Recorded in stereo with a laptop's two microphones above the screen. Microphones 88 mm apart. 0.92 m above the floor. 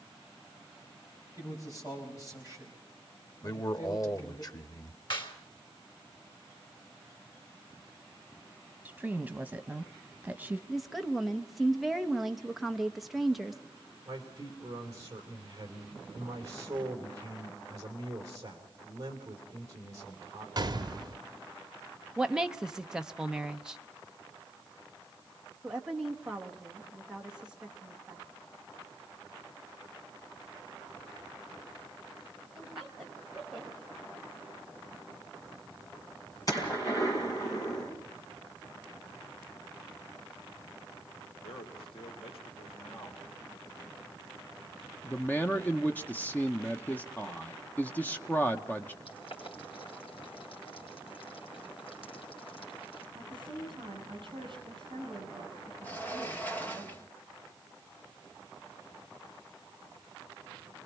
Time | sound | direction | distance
1.4 | a man speaking | 40° left (ahead or behind) | 5 m
3.4 | a man speaking | 40° left (ahead or behind) | 1.3 m
5.1 | a clap | 60° left (ahead or behind) | 3 m
8.8 | a woman speaking | 15° right (ahead or behind) | 0.9 m
10.7 | a woman speaking | centre (ahead or behind) | 0.8 m
14.1 | a man speaking | 35° right (ahead or behind) | 3.5 m
20.6 | a gunshot | 45° right (ahead or behind) | 1.0 m
22.2 | a woman speaking | 5° right (ahead or behind) | 0.6 m
25.6 | a woman speaking | 10° right (ahead or behind) | 1.5 m
32.6 | a woman speaking | 5° right (ahead or behind) | 5 m
36.5 | a gunshot | 40° left (ahead or behind) | 4.5 m
41.4 | a man speaking | 80° left | 3 m
45.0 | a man speaking | 20° left (ahead or behind) | 0.8 m
49.0 | boiling | 70° left (ahead or behind) | 2.5 m
53.1 | a woman speaking | 55° right (ahead or behind) | 9 m
55.8 | a sliding door | 20° left (ahead or behind) | 1.5 m